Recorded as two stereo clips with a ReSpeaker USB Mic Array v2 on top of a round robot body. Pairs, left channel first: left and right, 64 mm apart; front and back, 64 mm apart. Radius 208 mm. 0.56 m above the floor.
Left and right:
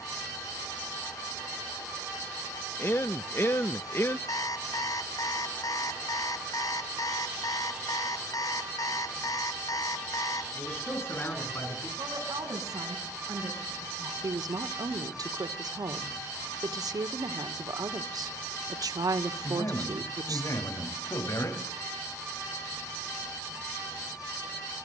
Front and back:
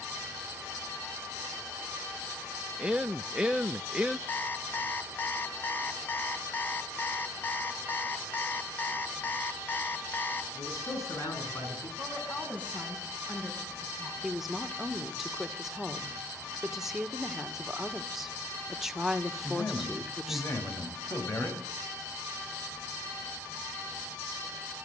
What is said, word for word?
In, in, in. He was still surrounded by the people. Out of sight, under attack. He was not only to quit his home, but to see it in the hands of others. A trial of fortitude which... Examine him. He'll bear it.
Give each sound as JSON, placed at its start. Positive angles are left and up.
{"t": 2.8, "sound": "a man speaking", "azimuth_deg": 110, "distance_m": 0.7}
{"t": 4.3, "sound": "an alarm clock", "azimuth_deg": 60, "distance_m": 0.9}
{"t": 10.6, "sound": "a man speaking", "azimuth_deg": 40, "distance_m": 8.5}
{"t": 12.0, "sound": "a woman speaking", "azimuth_deg": -70, "distance_m": 5.5}
{"t": 14.2, "sound": "a woman speaking", "azimuth_deg": -95, "distance_m": 2.0}
{"t": 19.4, "sound": "a man speaking", "azimuth_deg": 55, "distance_m": 6.0}